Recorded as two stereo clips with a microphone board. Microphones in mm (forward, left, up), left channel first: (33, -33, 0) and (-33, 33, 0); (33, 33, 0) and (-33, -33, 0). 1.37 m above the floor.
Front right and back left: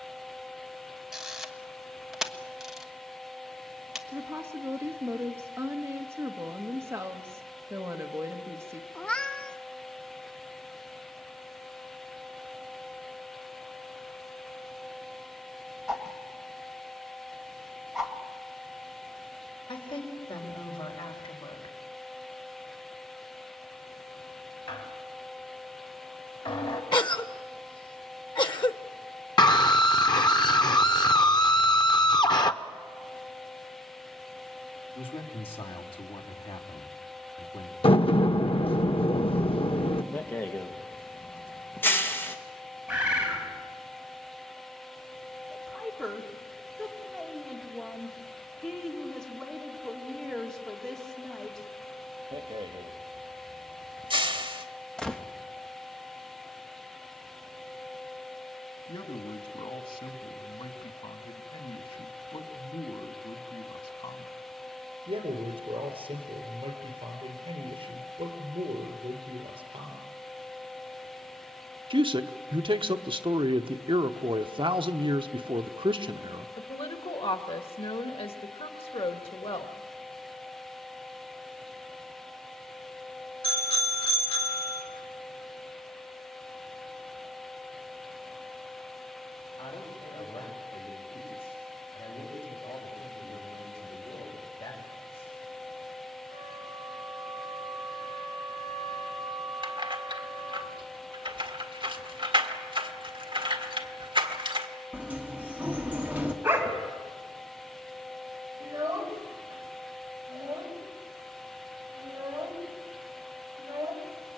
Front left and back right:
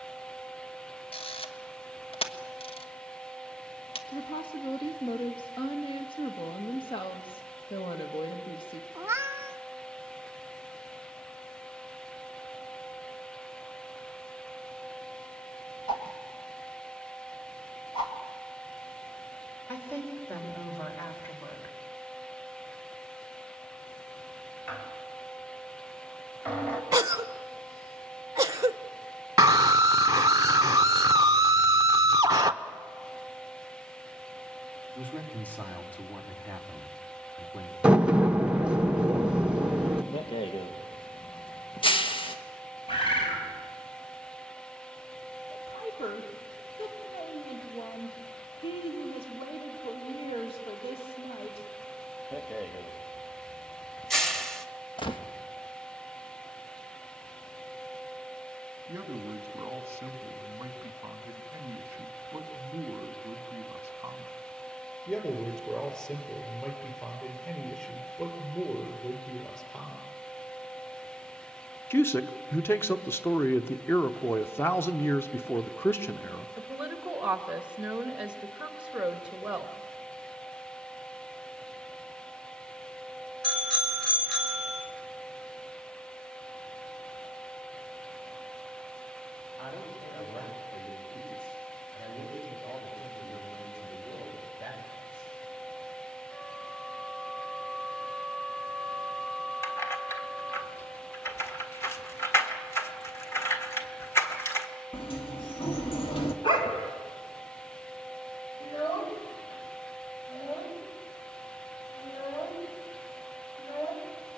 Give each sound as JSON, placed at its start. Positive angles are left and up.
{"t": 1.1, "sound": "a camera shutter", "azimuth_deg": 50, "distance_m": 1.3}
{"t": 4.1, "sound": "a woman speaking", "azimuth_deg": 70, "distance_m": 1.7}
{"t": 8.9, "sound": "a cat meowing", "azimuth_deg": -110, "distance_m": 0.7}
{"t": 15.9, "sound": "a whoosh", "azimuth_deg": 50, "distance_m": 2.5}
{"t": 19.7, "sound": "a woman speaking", "azimuth_deg": -20, "distance_m": 4.5}
{"t": 24.7, "sound": "a squeak", "azimuth_deg": -25, "distance_m": 3.5}
{"t": 26.9, "sound": "a cough", "azimuth_deg": -80, "distance_m": 0.8}
{"t": 29.4, "sound": "a scream", "azimuth_deg": -80, "distance_m": 0.7}
{"t": 34.9, "sound": "a man speaking", "azimuth_deg": -30, "distance_m": 3.0}
{"t": 37.8, "sound": "a door slam", "azimuth_deg": -55, "distance_m": 1.1}
{"t": 40.1, "sound": "a rattle", "azimuth_deg": 20, "distance_m": 1.4}
{"t": 42.9, "sound": "a bird", "azimuth_deg": 55, "distance_m": 6.0}
{"t": 45.5, "sound": "a woman speaking", "azimuth_deg": 40, "distance_m": 3.0}
{"t": 52.3, "sound": "a rattle", "azimuth_deg": 130, "distance_m": 1.3}
{"t": 55.0, "sound": "a gunshot", "azimuth_deg": 35, "distance_m": 1.2}
{"t": 58.9, "sound": "a man speaking", "azimuth_deg": -70, "distance_m": 2.0}
{"t": 65.1, "sound": "a man speaking", "azimuth_deg": 125, "distance_m": 4.0}
{"t": 71.9, "sound": "a man speaking", "azimuth_deg": 110, "distance_m": 1.0}
{"t": 76.6, "sound": "a woman speaking", "azimuth_deg": -55, "distance_m": 2.0}
{"t": 83.4, "sound": "a bicycle bell", "azimuth_deg": -40, "distance_m": 4.5}
{"t": 89.6, "sound": "a man speaking", "azimuth_deg": -15, "distance_m": 6.0}
{"t": 96.3, "sound": "a flute", "azimuth_deg": 125, "distance_m": 3.5}
{"t": 99.6, "sound": "keys jangling", "azimuth_deg": 105, "distance_m": 1.7}
{"t": 104.9, "sound": "a sliding door", "azimuth_deg": 60, "distance_m": 2.0}
{"t": 106.4, "sound": "a dog barking", "azimuth_deg": 65, "distance_m": 3.5}
{"t": 108.6, "sound": "a child speaking", "azimuth_deg": 75, "distance_m": 5.5}